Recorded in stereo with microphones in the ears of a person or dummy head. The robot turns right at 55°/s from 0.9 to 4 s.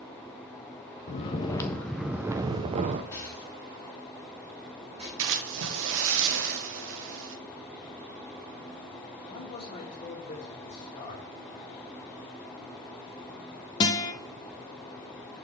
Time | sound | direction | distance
1.1 | snoring | 130° left | 0.6 m
3.1 | a rattle | 15° left (ahead or behind) | 3 m
5.2 | a splash | 70° right (ahead or behind) | 0.9 m
9.2 | a man speaking | 35° left (ahead or behind) | 2 m
13.8 | a guitar | 25° left (ahead or behind) | 1.0 m